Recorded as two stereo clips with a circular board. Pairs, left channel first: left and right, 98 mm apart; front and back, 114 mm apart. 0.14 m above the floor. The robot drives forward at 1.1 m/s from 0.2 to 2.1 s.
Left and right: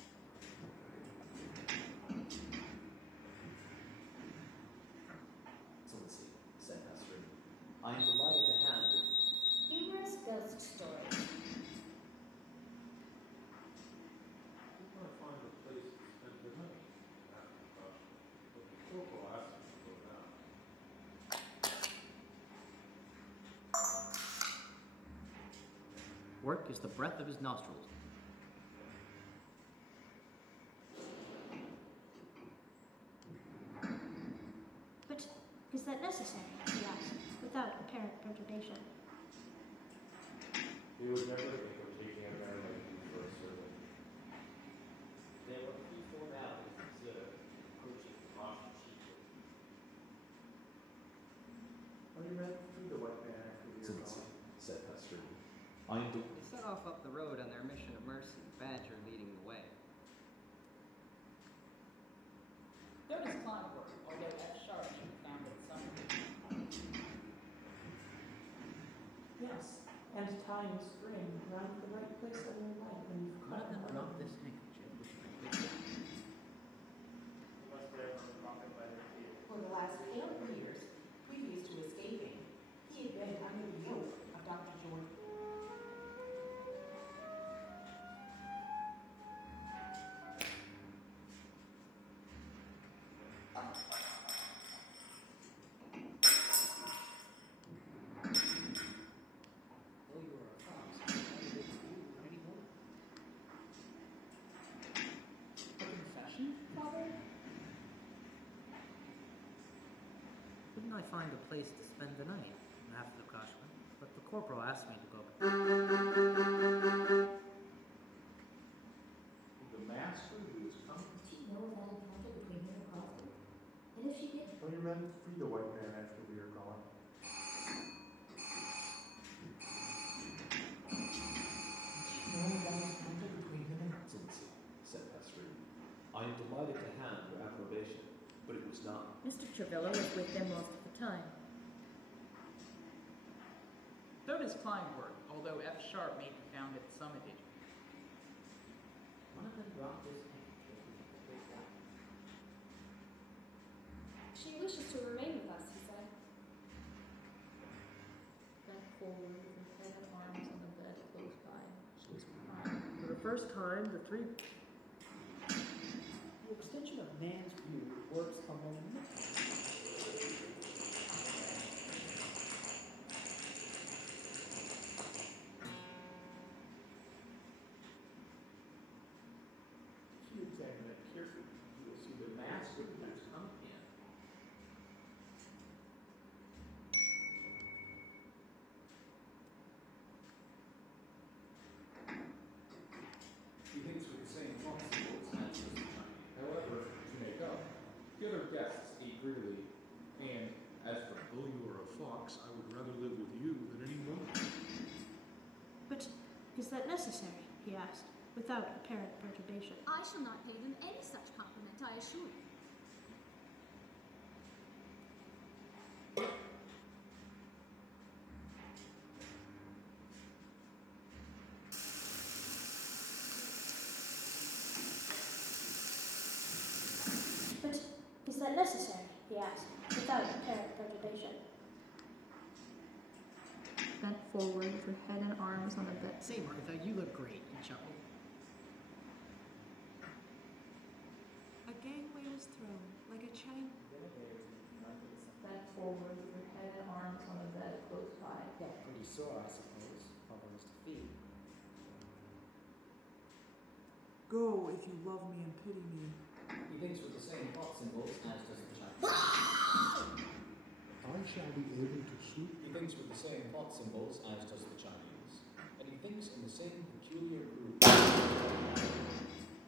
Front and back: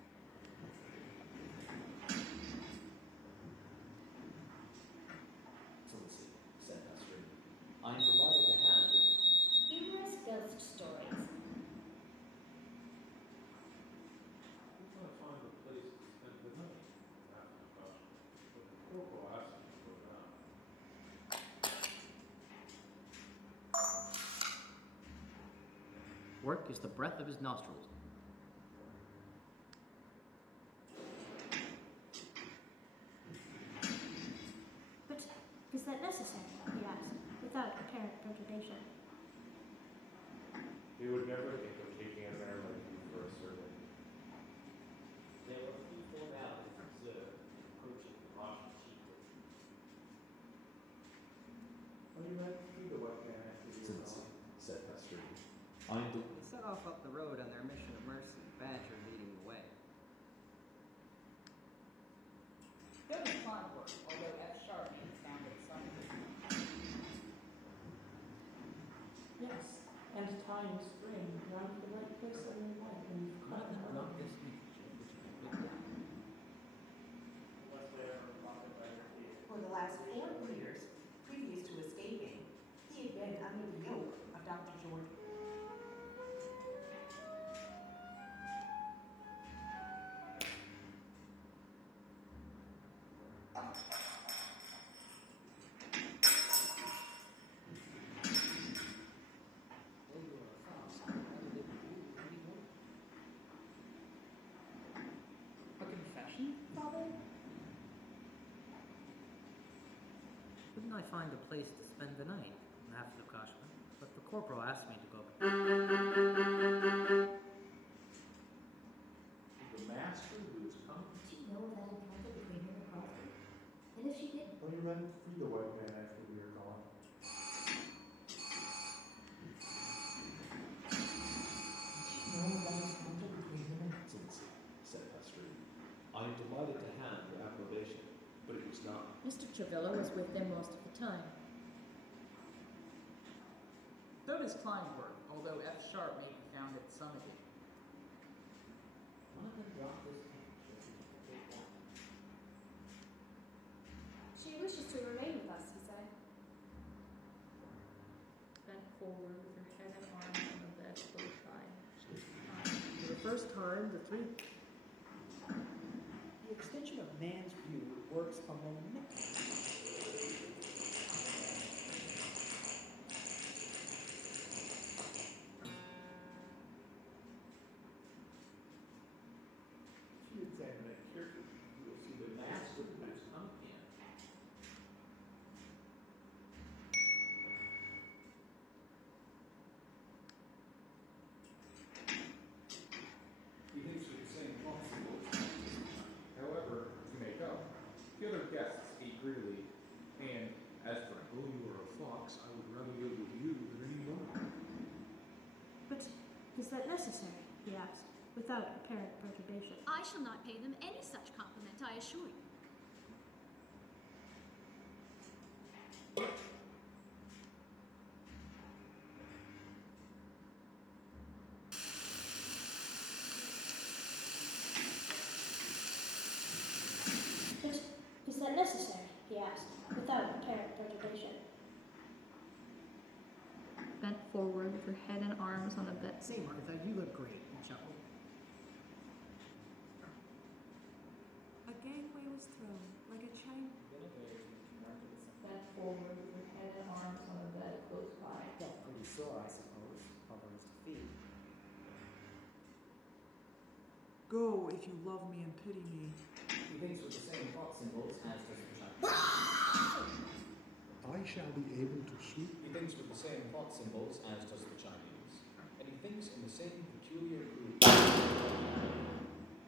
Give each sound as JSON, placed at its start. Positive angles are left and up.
{"t": 5.9, "sound": "a man speaking", "azimuth_deg": 150, "distance_m": 5.0}
{"t": 8.0, "sound": "a fire alarm", "azimuth_deg": 140, "distance_m": 9.5}
{"t": 9.7, "sound": "a woman speaking", "azimuth_deg": -145, "distance_m": 4.0}
{"t": 14.8, "sound": "a man speaking", "azimuth_deg": 150, "distance_m": 7.0}
{"t": 21.3, "sound": "a camera shutter", "azimuth_deg": 45, "distance_m": 1.1}
{"t": 23.7, "sound": "a camera shutter", "azimuth_deg": -145, "distance_m": 3.5}
{"t": 26.4, "sound": "a man speaking", "azimuth_deg": 50, "distance_m": 1.0}
{"t": 30.9, "sound": "an explosion", "azimuth_deg": 65, "distance_m": 5.0}
{"t": 35.1, "sound": "a woman speaking", "azimuth_deg": 150, "distance_m": 1.6}
{"t": 41.0, "sound": "a man speaking", "azimuth_deg": 85, "distance_m": 3.5}
{"t": 45.5, "sound": "a man speaking", "azimuth_deg": 140, "distance_m": 8.0}
{"t": 52.1, "sound": "a man speaking", "azimuth_deg": 155, "distance_m": 8.0}
{"t": 53.8, "sound": "a man speaking", "azimuth_deg": 45, "distance_m": 2.0}
{"t": 56.3, "sound": "a man speaking", "azimuth_deg": 145, "distance_m": 1.5}
{"t": 63.1, "sound": "a woman speaking", "azimuth_deg": 65, "distance_m": 4.0}
{"t": 69.4, "sound": "a woman speaking", "azimuth_deg": 140, "distance_m": 6.5}
{"t": 73.5, "sound": "a man speaking", "azimuth_deg": 15, "distance_m": 2.0}
{"t": 77.6, "sound": "a man speaking", "azimuth_deg": 175, "distance_m": 7.5}
{"t": 79.5, "sound": "a woman speaking", "azimuth_deg": 60, "distance_m": 7.0}
{"t": 85.2, "sound": "a flute", "azimuth_deg": -135, "distance_m": 3.5}
{"t": 90.4, "sound": "a finger snap", "azimuth_deg": -165, "distance_m": 3.0}
{"t": 93.5, "sound": "a doorbell", "azimuth_deg": 120, "distance_m": 5.5}
{"t": 100.1, "sound": "a man speaking", "azimuth_deg": 165, "distance_m": 3.0}
{"t": 105.8, "sound": "a woman speaking", "azimuth_deg": -105, "distance_m": 3.0}
{"t": 110.8, "sound": "a man speaking", "azimuth_deg": 55, "distance_m": 1.2}
{"t": 115.4, "sound": "a violin", "azimuth_deg": 70, "distance_m": 0.7}
{"t": 119.6, "sound": "a man speaking", "azimuth_deg": 125, "distance_m": 6.0}
{"t": 121.1, "sound": "a woman speaking", "azimuth_deg": 50, "distance_m": 6.0}
{"t": 124.6, "sound": "a man speaking", "azimuth_deg": -175, "distance_m": 6.0}
{"t": 127.2, "sound": "a doorbell", "azimuth_deg": -155, "distance_m": 3.5}
{"t": 131.9, "sound": "a woman speaking", "azimuth_deg": 130, "distance_m": 6.5}
{"t": 134.1, "sound": "a man speaking", "azimuth_deg": -160, "distance_m": 3.0}
{"t": 139.2, "sound": "a woman speaking", "azimuth_deg": 155, "distance_m": 1.7}
{"t": 144.3, "sound": "a woman speaking", "azimuth_deg": 160, "distance_m": 1.9}
{"t": 149.3, "sound": "a man speaking", "azimuth_deg": 160, "distance_m": 6.0}
{"t": 154.3, "sound": "a woman speaking", "azimuth_deg": 65, "distance_m": 3.5}
{"t": 158.7, "sound": "a woman speaking", "azimuth_deg": 80, "distance_m": 2.0}
{"t": 163.0, "sound": "a woman speaking", "azimuth_deg": 160, "distance_m": 1.8}
{"t": 164.4, "sound": "a finger snap", "azimuth_deg": 75, "distance_m": 3.5}
{"t": 166.4, "sound": "a man speaking", "azimuth_deg": 85, "distance_m": 3.5}
{"t": 169.1, "sound": "a bell", "azimuth_deg": 130, "distance_m": 7.0}
{"t": 175.6, "sound": "a guitar", "azimuth_deg": 140, "distance_m": 3.5}
{"t": 180.1, "sound": "a man speaking", "azimuth_deg": 110, "distance_m": 5.0}
{"t": 182.1, "sound": "a man speaking", "azimuth_deg": 140, "distance_m": 8.5}
{"t": 186.9, "sound": "a chime", "azimuth_deg": -90, "distance_m": 3.0}
{"t": 193.7, "sound": "a man speaking", "azimuth_deg": 150, "distance_m": 8.5}
{"t": 196.4, "sound": "a man speaking", "azimuth_deg": 60, "distance_m": 2.5}
{"t": 201.3, "sound": "a man speaking", "azimuth_deg": 180, "distance_m": 1.9}
{"t": 205.9, "sound": "a woman speaking", "azimuth_deg": -5, "distance_m": 1.0}
{"t": 209.9, "sound": "a woman speaking", "azimuth_deg": 90, "distance_m": 1.3}
{"t": 216.2, "sound": "a snare drum", "azimuth_deg": -140, "distance_m": 4.0}
{"t": 221.7, "sound": "frying", "azimuth_deg": -100, "distance_m": 1.4}
{"t": 227.6, "sound": "a woman speaking", "azimuth_deg": -155, "distance_m": 4.5}
{"t": 234.0, "sound": "a woman speaking", "azimuth_deg": -70, "distance_m": 1.2}
{"t": 236.2, "sound": "a man speaking", "azimuth_deg": -170, "distance_m": 1.1}
{"t": 241.7, "sound": "a woman speaking", "azimuth_deg": -160, "distance_m": 1.1}
{"t": 243.8, "sound": "a man speaking", "azimuth_deg": 150, "distance_m": 5.0}
{"t": 245.4, "sound": "a woman speaking", "azimuth_deg": 150, "distance_m": 7.5}
{"t": 248.6, "sound": "a man speaking", "azimuth_deg": 70, "distance_m": 3.5}
{"t": 254.3, "sound": "a woman speaking", "azimuth_deg": -80, "distance_m": 1.4}
{"t": 256.7, "sound": "a man speaking", "azimuth_deg": 115, "distance_m": 7.0}
{"t": 259.0, "sound": "a scream", "azimuth_deg": -55, "distance_m": 2.5}
{"t": 261.0, "sound": "a man speaking", "azimuth_deg": -90, "distance_m": 2.0}
{"t": 262.6, "sound": "a man speaking", "azimuth_deg": -65, "distance_m": 4.0}
{"t": 267.8, "sound": "a door slam", "azimuth_deg": -145, "distance_m": 2.5}